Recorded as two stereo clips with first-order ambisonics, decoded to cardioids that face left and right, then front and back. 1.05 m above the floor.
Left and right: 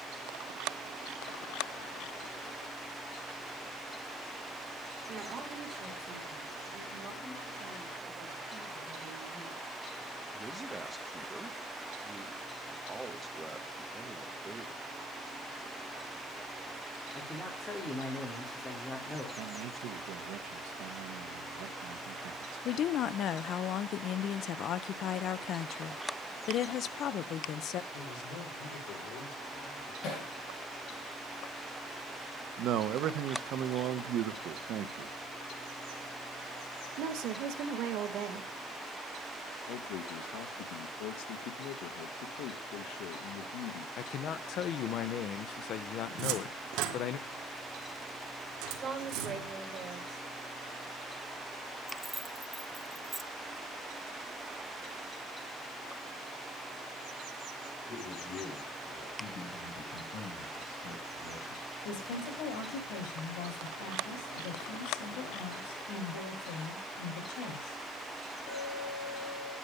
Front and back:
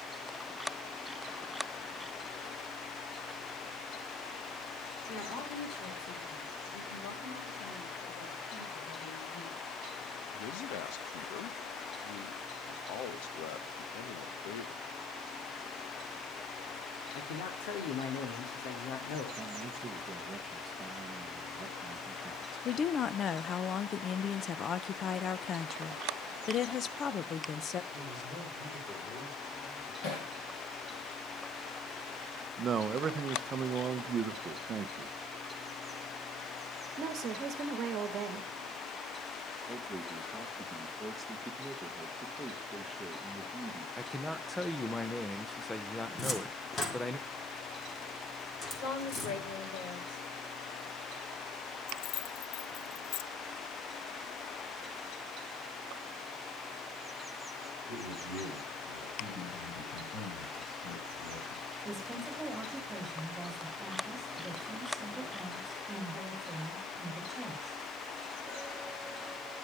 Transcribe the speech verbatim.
Visit asked Peter. He always glad to be anyone favor. I cannot tell you my name since I do not know it. We do not know how long the Indians have occupied our country, but it has probably been several years. No, everything is coming along beautifully, thank you. No, sir, he's been away all day. Hopefully these housekeeping reports will keep neighborhood to place they share in the beauty. I cannot tell you my name since I do not know it, but I know. As long as radio hands. It was weird. His principal occupation was the practice of the two simple acts in warfare and the church.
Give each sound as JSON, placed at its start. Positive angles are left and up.
{"t": 5.1, "sound": "a woman speaking", "azimuth_deg": -30, "distance_m": 3.0}
{"t": 10.3, "sound": "a man speaking", "azimuth_deg": -15, "distance_m": 1.2}
{"t": 17.1, "sound": "a man speaking", "azimuth_deg": 10, "distance_m": 2.5}
{"t": 19.4, "sound": "a man speaking", "azimuth_deg": -100, "distance_m": 1.1}
{"t": 22.6, "sound": "a woman speaking", "azimuth_deg": 50, "distance_m": 0.6}
{"t": 27.9, "sound": "a man speaking", "azimuth_deg": 60, "distance_m": 3.5}
{"t": 30.0, "sound": "hammering", "azimuth_deg": 35, "distance_m": 8.5}
{"t": 32.6, "sound": "a man speaking", "azimuth_deg": -120, "distance_m": 0.9}
{"t": 37.0, "sound": "a woman speaking", "azimuth_deg": -125, "distance_m": 1.5}
{"t": 39.7, "sound": "a man speaking", "azimuth_deg": 85, "distance_m": 1.3}
{"t": 44.0, "sound": "a man speaking", "azimuth_deg": 80, "distance_m": 0.7}
{"t": 46.2, "sound": "a cupboard door", "azimuth_deg": -70, "distance_m": 2.0}
{"t": 48.8, "sound": "a woman speaking", "azimuth_deg": -25, "distance_m": 5.0}
{"t": 51.9, "sound": "keys jangling", "azimuth_deg": -10, "distance_m": 0.6}
{"t": 57.9, "sound": "a man speaking", "azimuth_deg": 20, "distance_m": 8.0}
{"t": 59.2, "sound": "a man speaking", "azimuth_deg": 45, "distance_m": 8.5}
{"t": 61.9, "sound": "a woman speaking", "azimuth_deg": 100, "distance_m": 5.5}
{"t": 68.5, "sound": "a clink", "azimuth_deg": 95, "distance_m": 5.5}